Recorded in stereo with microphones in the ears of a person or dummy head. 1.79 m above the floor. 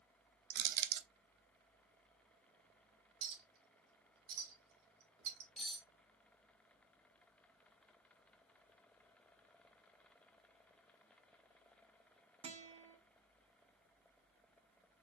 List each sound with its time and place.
0.5 s crushing: 60° right (ahead or behind), 0.7 m
3.2 s a clink: 65° right (ahead or behind), 2 m
5.6 s cutlery clinking: centre (ahead or behind), 1.9 m
12.4 s a guitar: 25° right (ahead or behind), 0.7 m